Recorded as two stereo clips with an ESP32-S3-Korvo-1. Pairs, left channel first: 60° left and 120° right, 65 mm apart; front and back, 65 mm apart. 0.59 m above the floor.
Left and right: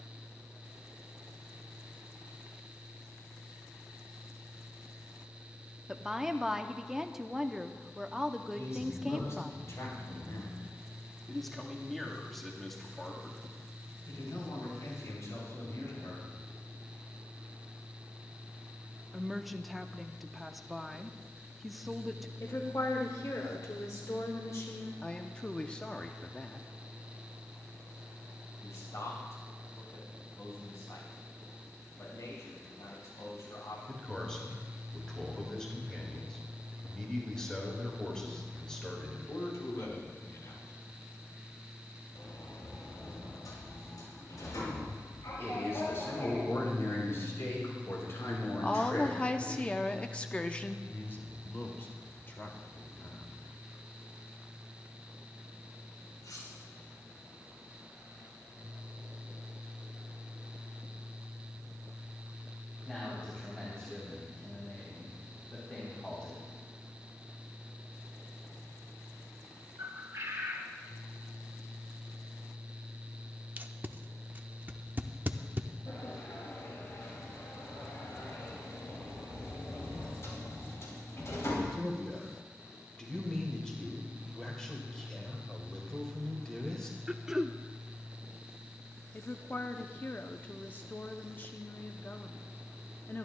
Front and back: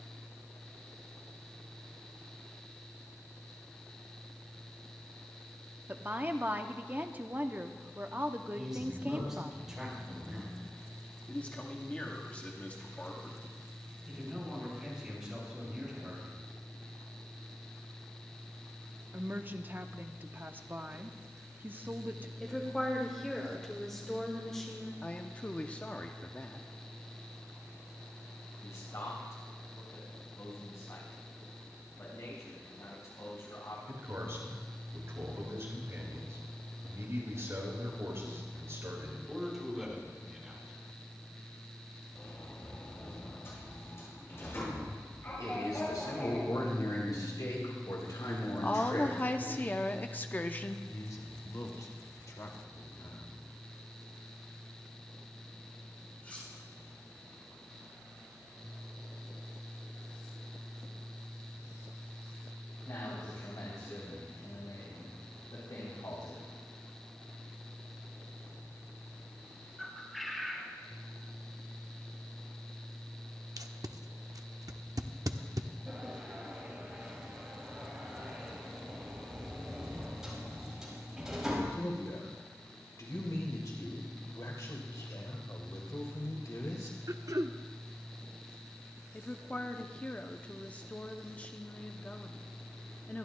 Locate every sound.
5.9 s a woman speaking: 165° left, 0.6 m
8.5 s a man speaking: 95° left, 5 m
11.3 s a man speaking: 25° right, 1.3 m
14.1 s a man speaking: 95° left, 7 m
19.1 s a woman speaking: 150° left, 0.6 m
22.4 s a woman speaking: 80° left, 1.7 m
25.0 s a man speaking: 15° left, 0.6 m
28.6 s a man speaking: 30° left, 6 m
33.9 s a man speaking: 135° left, 4 m
39.3 s a man speaking: 95° left, 4 m
42.1 s a sliding door: 45° left, 6 m
45.4 s a man speaking: 15° left, 5 m
48.6 s a woman speaking: 10° left, 0.6 m
50.9 s a man speaking: 10° left, 2 m
56.2 s cutlery clinking: 65° left, 5.5 m
62.9 s a man speaking: 15° right, 3.5 m
69.8 s a bird: 90° right, 1.8 m
73.6 s tape being pulled: straight behind, 0.6 m
75.9 s a sliding door: 100° left, 4 m
81.7 s a man speaking: 20° right, 3 m
87.1 s throat clearing: 160° left, 0.5 m
89.1 s a woman speaking: 40° left, 0.6 m